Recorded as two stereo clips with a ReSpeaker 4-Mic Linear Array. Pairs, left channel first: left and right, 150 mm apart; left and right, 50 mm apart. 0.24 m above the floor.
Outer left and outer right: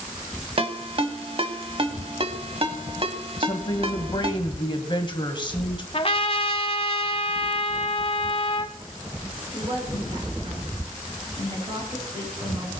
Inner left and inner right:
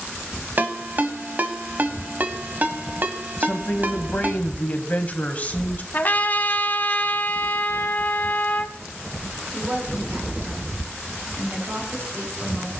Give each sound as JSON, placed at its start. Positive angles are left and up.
{"t": 0.6, "sound": "a ringtone", "side_deg": -40, "distance_m": 1.2}
{"t": 3.4, "sound": "a woman speaking", "side_deg": 35, "distance_m": 1.4}
{"t": 5.9, "sound": "a trumpet", "side_deg": 40, "distance_m": 1.0}
{"t": 9.5, "sound": "a woman speaking", "side_deg": -40, "distance_m": 6.0}